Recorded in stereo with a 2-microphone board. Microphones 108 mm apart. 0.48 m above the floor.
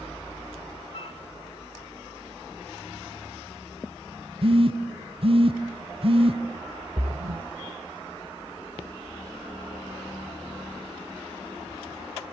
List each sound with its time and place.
0.9 s a flute: 55° left (ahead or behind), 1.7 m
4.4 s a phone buzzing: 55° right (ahead or behind), 0.9 m
7.0 s a splash: 65° right (ahead or behind), 0.6 m